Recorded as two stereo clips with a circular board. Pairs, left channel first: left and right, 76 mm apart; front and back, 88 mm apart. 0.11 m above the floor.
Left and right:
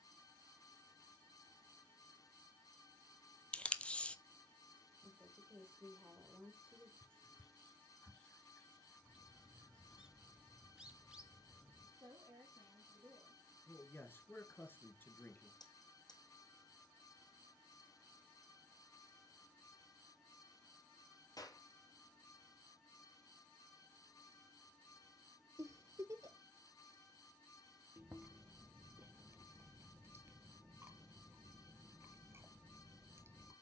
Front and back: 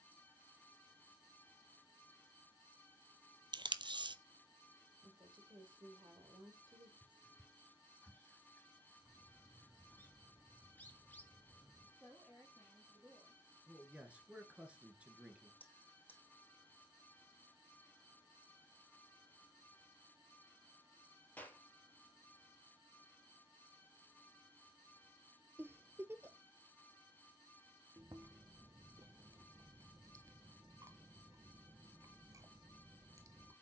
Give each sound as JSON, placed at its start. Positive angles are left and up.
{"t": 3.5, "sound": "tape being pulled", "azimuth_deg": 165, "distance_m": 0.6}
{"t": 5.0, "sound": "a woman speaking", "azimuth_deg": -155, "distance_m": 3.0}
{"t": 7.0, "sound": "whispering", "azimuth_deg": 35, "distance_m": 1.5}
{"t": 9.0, "sound": "a bird", "azimuth_deg": -25, "distance_m": 1.6}
{"t": 12.0, "sound": "a woman speaking", "azimuth_deg": -100, "distance_m": 4.0}
{"t": 13.7, "sound": "a man speaking", "azimuth_deg": 120, "distance_m": 1.9}
{"t": 15.6, "sound": "a bell", "azimuth_deg": 70, "distance_m": 3.0}
{"t": 21.4, "sound": "a clap", "azimuth_deg": 70, "distance_m": 2.5}
{"t": 25.6, "sound": "a giggle", "azimuth_deg": -120, "distance_m": 0.5}
{"t": 28.0, "sound": "chewing", "azimuth_deg": -140, "distance_m": 0.7}